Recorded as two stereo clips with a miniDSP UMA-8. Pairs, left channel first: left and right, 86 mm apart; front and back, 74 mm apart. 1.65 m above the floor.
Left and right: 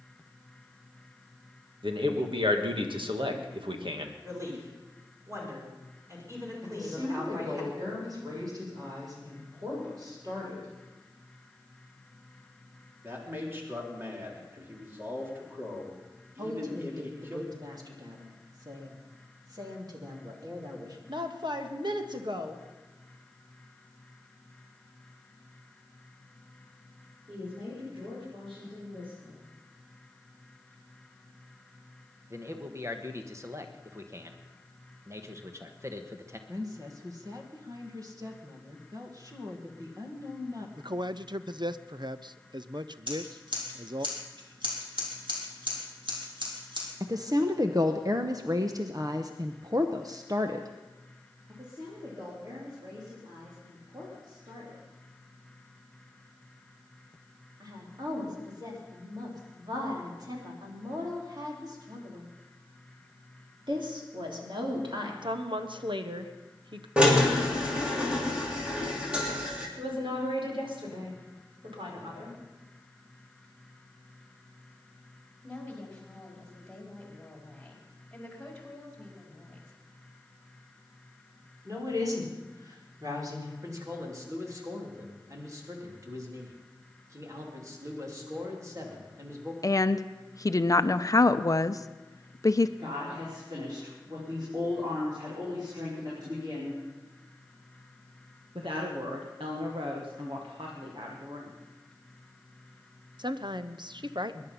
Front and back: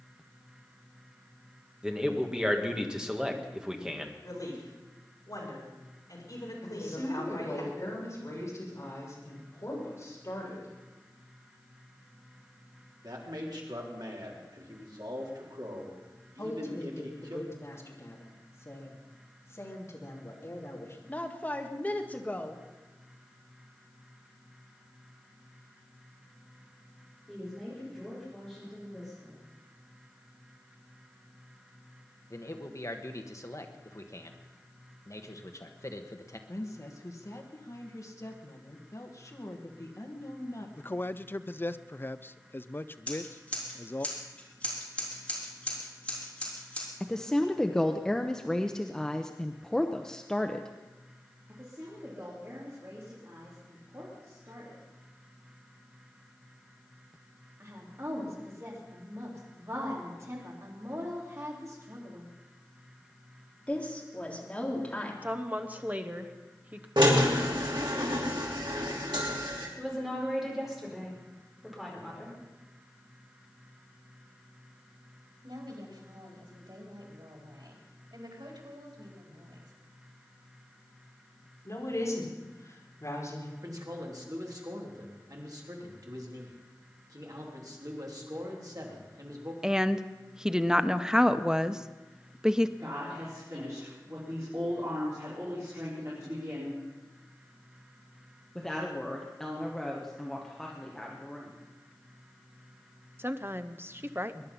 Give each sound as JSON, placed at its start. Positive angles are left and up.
{"t": 1.8, "sound": "a man speaking", "azimuth_deg": -100, "distance_m": 1.7}
{"t": 4.2, "sound": "a man speaking", "azimuth_deg": -40, "distance_m": 5.5}
{"t": 6.6, "sound": "a woman speaking", "azimuth_deg": -50, "distance_m": 7.0}
{"t": 13.0, "sound": "a man speaking", "azimuth_deg": -155, "distance_m": 3.5}
{"t": 16.4, "sound": "a man speaking", "azimuth_deg": -50, "distance_m": 3.0}
{"t": 21.1, "sound": "a woman speaking", "azimuth_deg": -70, "distance_m": 1.6}
{"t": 27.3, "sound": "a woman speaking", "azimuth_deg": -90, "distance_m": 6.0}
{"t": 32.3, "sound": "a man speaking", "azimuth_deg": -40, "distance_m": 1.2}
{"t": 36.5, "sound": "a woman speaking", "azimuth_deg": -45, "distance_m": 2.0}
{"t": 40.8, "sound": "a man speaking", "azimuth_deg": -60, "distance_m": 0.5}
{"t": 43.1, "sound": "scissors", "azimuth_deg": -75, "distance_m": 3.5}
{"t": 47.0, "sound": "a woman speaking", "azimuth_deg": -80, "distance_m": 0.8}
{"t": 51.5, "sound": "a woman speaking", "azimuth_deg": -125, "distance_m": 3.5}
{"t": 57.6, "sound": "a woman speaking", "azimuth_deg": -130, "distance_m": 4.0}
{"t": 63.7, "sound": "a woman speaking", "azimuth_deg": -75, "distance_m": 3.0}
{"t": 65.2, "sound": "a woman speaking", "azimuth_deg": -110, "distance_m": 1.2}
{"t": 67.0, "sound": "a drill", "azimuth_deg": -170, "distance_m": 3.0}
{"t": 69.8, "sound": "a woman speaking", "azimuth_deg": -95, "distance_m": 5.0}
{"t": 75.4, "sound": "a woman speaking", "azimuth_deg": 170, "distance_m": 4.5}
{"t": 81.7, "sound": "a woman speaking", "azimuth_deg": -45, "distance_m": 4.0}
{"t": 83.6, "sound": "a man speaking", "azimuth_deg": -140, "distance_m": 3.5}
{"t": 89.6, "sound": "a woman speaking", "azimuth_deg": 105, "distance_m": 0.6}
{"t": 92.8, "sound": "a woman speaking", "azimuth_deg": -130, "distance_m": 4.5}
{"t": 98.5, "sound": "a woman speaking", "azimuth_deg": -85, "distance_m": 1.7}
{"t": 103.2, "sound": "a woman speaking", "azimuth_deg": -120, "distance_m": 0.7}